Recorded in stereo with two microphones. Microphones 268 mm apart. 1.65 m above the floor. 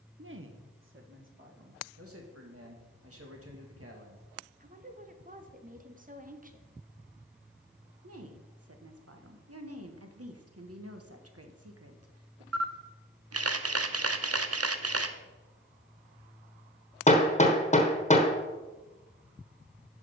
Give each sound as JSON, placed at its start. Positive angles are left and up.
{"t": 0.2, "sound": "a woman speaking", "side_deg": -50, "distance_m": 0.8}
{"t": 2.0, "sound": "a man speaking", "side_deg": -60, "distance_m": 1.7}
{"t": 4.6, "sound": "a woman speaking", "side_deg": -30, "distance_m": 1.0}
{"t": 8.0, "sound": "a woman speaking", "side_deg": -65, "distance_m": 1.1}
{"t": 12.5, "sound": "a camera shutter", "side_deg": -65, "distance_m": 0.6}
{"t": 17.1, "sound": "hammering", "side_deg": 25, "distance_m": 1.2}